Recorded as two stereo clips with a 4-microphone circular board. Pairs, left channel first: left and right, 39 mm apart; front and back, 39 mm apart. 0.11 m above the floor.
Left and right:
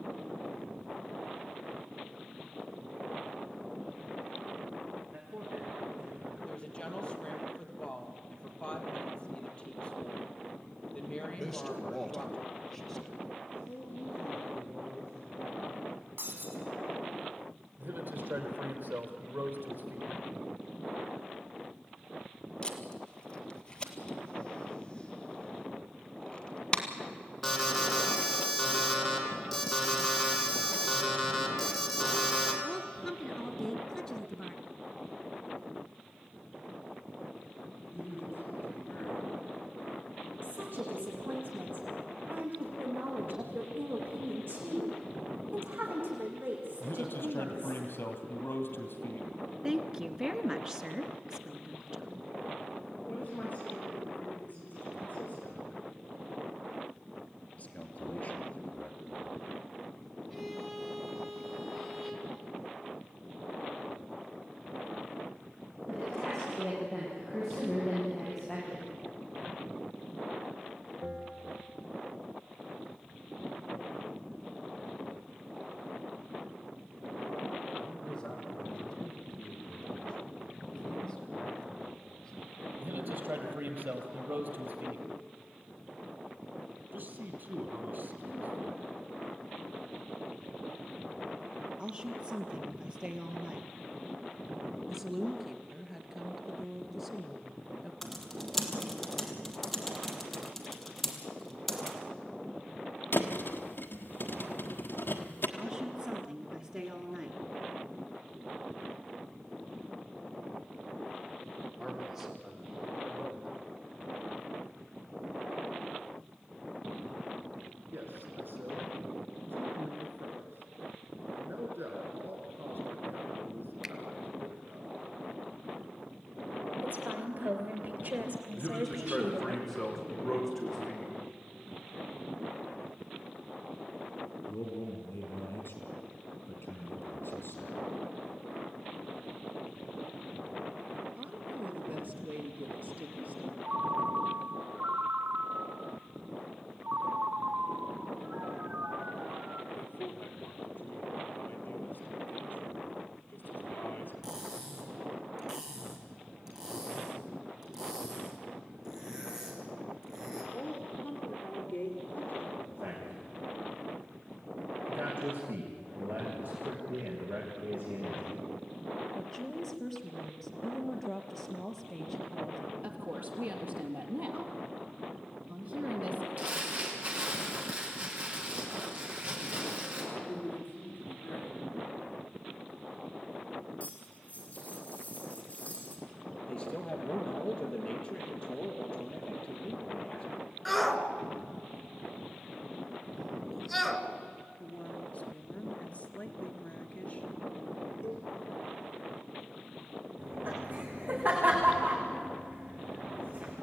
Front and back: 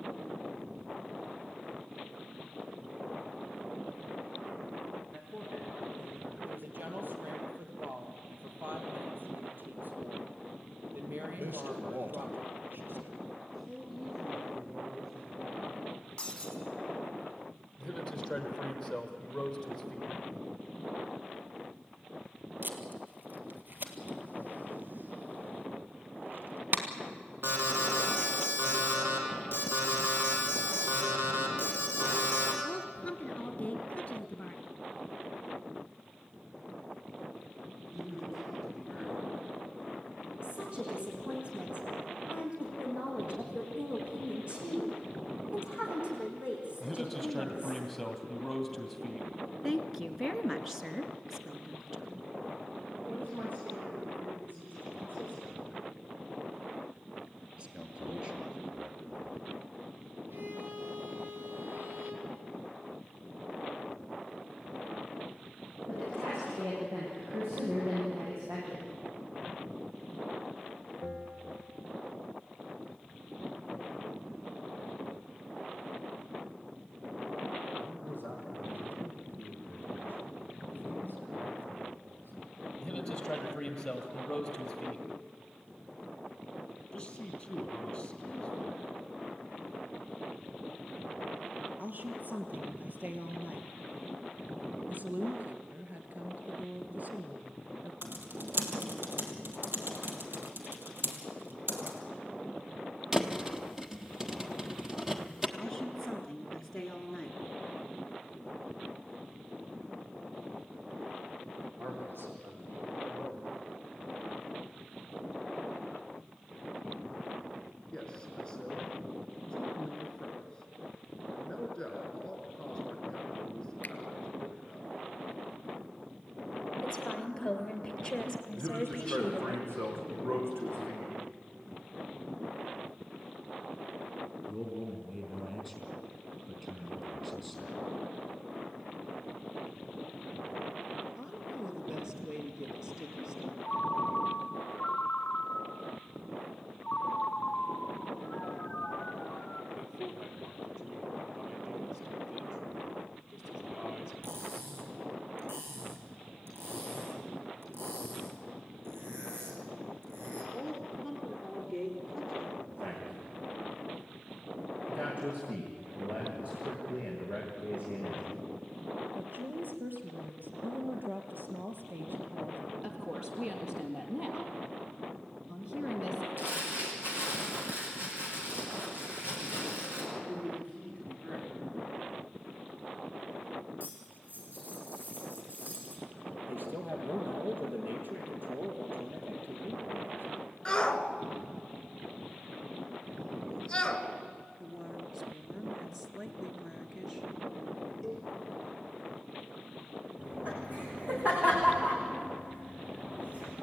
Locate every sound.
5.1 s a man speaking: 130° right, 7.5 m
6.5 s a woman speaking: 155° left, 2.5 m
11.4 s a man speaking: 175° left, 2.5 m
13.5 s a man speaking: 95° left, 6 m
16.2 s breaking glass: 65° right, 3 m
17.8 s a man speaking: 80° right, 3.5 m
22.6 s tape being pulled: 155° left, 1.9 m
27.4 s an alarm: straight behind, 4.5 m
32.6 s a woman speaking: 25° left, 1.3 m
37.8 s a man speaking: 110° left, 7.5 m
40.4 s a woman speaking: 120° right, 6.5 m
46.8 s a man speaking: 95° left, 2.5 m
49.6 s a woman speaking: 110° right, 1.3 m
53.0 s a woman speaking: 140° left, 8 m
57.6 s a man speaking: 125° left, 2 m
60.3 s a violin: 175° right, 3.5 m
65.9 s a woman speaking: 175° left, 6.5 m
71.0 s a bell: 125° right, 1.6 m
77.7 s a man speaking: 165° left, 5 m
82.8 s a man speaking: 75° right, 3.5 m
86.9 s a man speaking: 65° right, 3 m
91.8 s a woman speaking: 145° right, 2.5 m
94.9 s a woman speaking: 165° right, 1.9 m
98.0 s typing on a keyboard: straight behind, 2.5 m
103.1 s a thud: 105° left, 1.4 m
105.6 s a woman speaking: 75° right, 1.5 m
111.8 s a man speaking: 170° right, 5.5 m
117.9 s a man speaking: 70° right, 5.5 m
123.8 s a finger snap: 20° right, 1.2 m
126.8 s a woman speaking: 75° right, 2.5 m
128.5 s a man speaking: straight behind, 5.5 m
134.5 s a man speaking: 95° left, 4.5 m
141.2 s a woman speaking: 110° right, 2.5 m
143.6 s a ringtone: 55° right, 2 m
149.8 s a man speaking: 110° left, 2.5 m
154.2 s cutlery clinking: 165° right, 4 m
160.5 s a woman speaking: 105° left, 1.9 m
162.6 s a man speaking: 130° right, 5 m
169.2 s a woman speaking: 175° left, 2.5 m
172.8 s a woman speaking: 115° right, 3 m
176.4 s crumpling: 140° right, 9 m
180.1 s a man speaking: 130° left, 6 m
183.8 s cutlery clinking: 140° left, 3.5 m
186.4 s a man speaking: 155° left, 3.5 m
190.7 s a shout: 5° left, 1.5 m
194.6 s a woman speaking: 105° left, 1.6 m
198.0 s a cowbell: 95° left, 4.5 m
200.2 s laughter: 130° right, 7.5 m